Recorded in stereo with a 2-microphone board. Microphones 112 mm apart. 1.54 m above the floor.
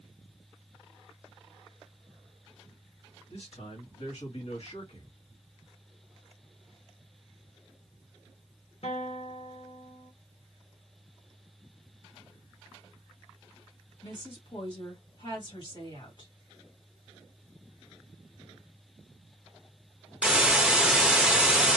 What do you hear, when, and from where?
3.3 s a man speaking: 65° left (ahead or behind), 1.8 m
8.8 s a guitar: 75° left (ahead or behind), 1.0 m
14.0 s a woman speaking: 45° left (ahead or behind), 1.8 m
20.2 s a hiss: 10° right (ahead or behind), 0.8 m